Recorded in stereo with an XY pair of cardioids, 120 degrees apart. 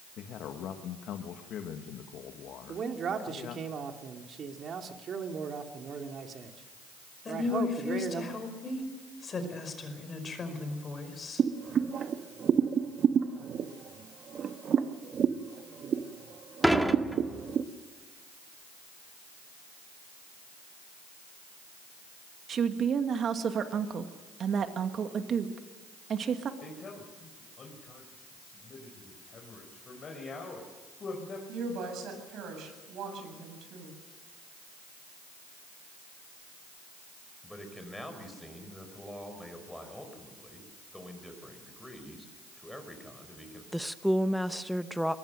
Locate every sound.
0.2 s a man speaking: 65° left, 1.7 m
2.7 s a man speaking: 45° right, 2.5 m
7.2 s a woman speaking: 35° left, 5 m
11.4 s boiling: 50° right, 1.0 m
16.6 s dishes clattering: straight ahead, 1.8 m
22.5 s a woman speaking: 45° right, 2 m
26.6 s a man speaking: 35° left, 4.5 m
31.5 s a woman speaking: 70° right, 7.5 m
37.4 s a man speaking: 5° left, 5 m
43.7 s a woman speaking: straight ahead, 1.0 m